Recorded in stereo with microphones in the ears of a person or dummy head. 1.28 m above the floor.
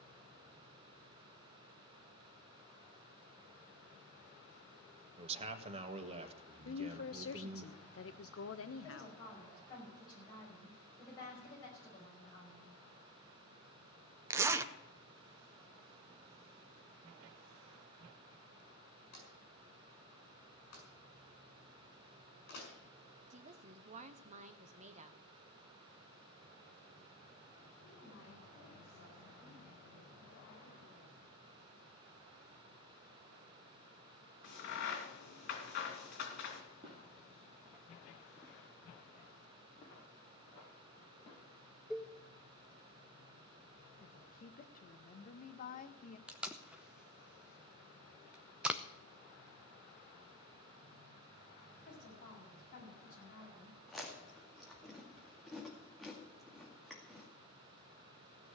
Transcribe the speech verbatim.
There was half an hour left. Who knew for a certainty that it was God anyhow? Little Paul looked from the kitchen garden with a basket of vegetables on the arm. He listened, Warren's mind was made up. Keep it to remember me by? He... Crystal followed from the kitchen garden.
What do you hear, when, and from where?
5.2 s a man speaking: 40° right (ahead or behind), 1.5 m
6.7 s a woman speaking: 70° left (ahead or behind), 1.1 m
8.8 s a woman speaking: 25° left (ahead or behind), 6 m
14.3 s a zipper: 20° right (ahead or behind), 0.6 m
19.1 s a drawer: 60° left (ahead or behind), 6 m
23.3 s a woman speaking: 35° right (ahead or behind), 1.0 m
27.8 s a woman speaking: 65° left (ahead or behind), 6 m
34.4 s a crack: 55° left (ahead or behind), 3 m
36.8 s footsteps: 30° right (ahead or behind), 2.5 m; by 41.6 s 40° left (ahead or behind), 8 m
41.9 s a cowbell: centre (ahead or behind), 0.9 m
44.0 s a woman speaking: 45° left (ahead or behind), 0.9 m
46.3 s tape being pulled: 5° right (ahead or behind), 0.8 m
51.9 s a woman speaking: 50° left (ahead or behind), 6.5 m
53.9 s chewing: 5° left (ahead or behind), 2 m